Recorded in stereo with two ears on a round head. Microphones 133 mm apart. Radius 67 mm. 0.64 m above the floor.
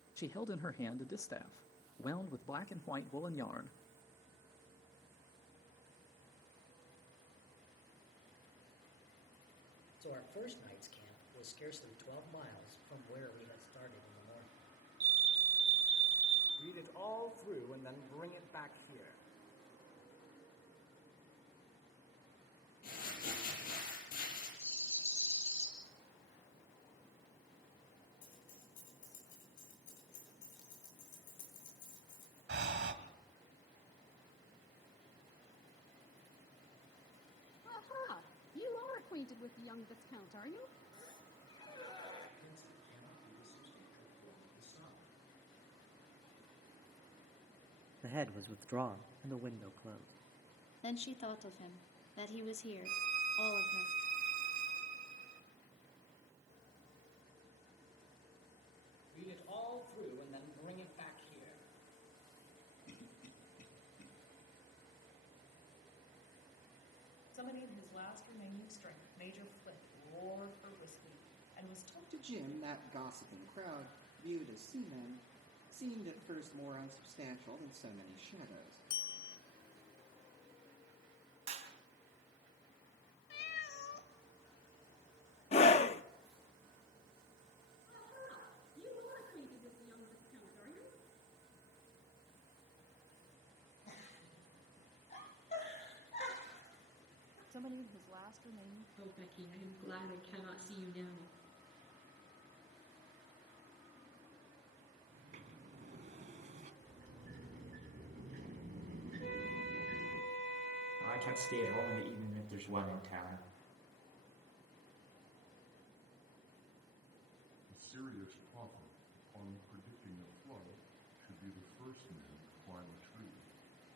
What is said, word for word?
She held in her hand a distaff, wound with black and white woolen yarn. So our first night's camp was scarcely twelve miles from where we had started in the morning. Read it all through and then bring it back here. Aha! You are acquainted with the young Viscount, are you? The head was withdrawn, and the window closed. Then she thought of him, that he was here, all of him. Read it all through and then bring it back here. Summoning his last remaining strength, Major Flint roared for whiskey, and was told to Jim that gossiping crowd, viewed as seamen, seemed at first more unsubstantial than so many shadows. You are acquainted with the young Viscount, are you? Summoning his last remaining... Oh, Becky, I am glad I cannot see you now. I can't stay at home even if there's one in town. A serious prophet, upon predicting a flood, should be the first man to climb a tree.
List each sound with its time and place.
0.2 s a man speaking: 20° left (ahead or behind), 0.5 m
10.0 s a man speaking: 70° left (ahead or behind), 2.5 m
15.0 s a fire alarm: 55° right (ahead or behind), 3.5 m
16.6 s a man speaking: 20° left (ahead or behind), 2.0 m
22.8 s crumpling: 65° left (ahead or behind), 7 m
24.6 s a rattle: 20° left (ahead or behind), 4 m
28.2 s keys jangling: 55° left (ahead or behind), 9 m
32.5 s breathing: 85° right, 2.5 m
37.6 s a woman speaking: 25° left (ahead or behind), 0.6 m
40.9 s a squeak: 30° left (ahead or behind), 3 m
42.4 s a man speaking: 85° left, 8.5 m
48.0 s a man speaking: 15° right (ahead or behind), 0.6 m
50.8 s a woman speaking: 45° left (ahead or behind), 1.0 m
52.9 s a violin: 55° right (ahead or behind), 2.5 m
59.1 s a man speaking: 50° left (ahead or behind), 3.5 m
62.9 s a cough: 65° left (ahead or behind), 5.5 m
67.3 s a woman speaking: 65° left (ahead or behind), 3 m
72.1 s a man speaking: 40° right (ahead or behind), 1.4 m
78.9 s a bell: 30° left (ahead or behind), 1.9 m
81.5 s a clap: 45° right (ahead or behind), 4 m
83.3 s a cat meowing: 80° left, 1.5 m
85.5 s a scream: 45° left (ahead or behind), 0.7 m
87.9 s a woman speaking: 10° left (ahead or behind), 8.5 m
93.9 s a giggle: 50° left (ahead or behind), 7.5 m
97.5 s a woman speaking: 25° right (ahead or behind), 0.8 m
99.0 s a woman speaking: 10° left (ahead or behind), 7.5 m
105.1 s a sliding door: 55° right (ahead or behind), 1.9 m
106.8 s a sliding door: 60° right (ahead or behind), 3 m
109.2 s a flute: 45° left (ahead or behind), 5.5 m
111.0 s a man speaking: 40° right (ahead or behind), 5.5 m
117.7 s a man speaking: 15° right (ahead or behind), 4 m